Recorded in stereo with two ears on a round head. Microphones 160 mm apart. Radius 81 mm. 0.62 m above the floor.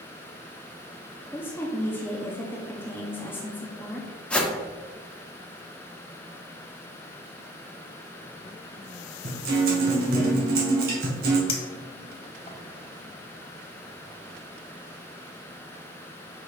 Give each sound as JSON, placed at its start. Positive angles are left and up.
{"t": 1.3, "sound": "a woman speaking", "side_deg": 10, "distance_m": 0.9}
{"t": 4.3, "sound": "a whoosh", "side_deg": 5, "distance_m": 1.0}
{"t": 9.2, "sound": "a guitar", "side_deg": -55, "distance_m": 1.7}
{"t": 11.5, "sound": "a clink", "side_deg": 35, "distance_m": 1.6}